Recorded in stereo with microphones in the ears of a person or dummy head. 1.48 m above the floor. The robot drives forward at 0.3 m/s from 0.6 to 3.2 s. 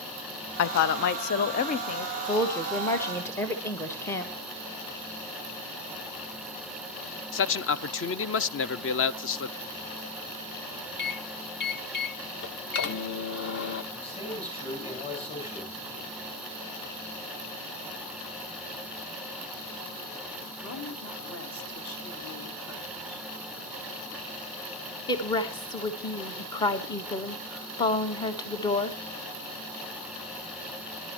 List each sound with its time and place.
0.6 s a woman speaking: 65° left (ahead or behind), 0.6 m; by 2.1 s 35° left (ahead or behind), 0.9 m
2.2 s a woman speaking: 15° left (ahead or behind), 0.9 m
7.3 s a man speaking: 55° left (ahead or behind), 0.5 m
11.0 s a microwave: 65° left (ahead or behind), 1.3 m
13.9 s a man speaking: 35° left (ahead or behind), 9.5 m
20.6 s a woman speaking: 70° left (ahead or behind), 3.5 m
25.1 s a woman speaking: 20° left (ahead or behind), 1.3 m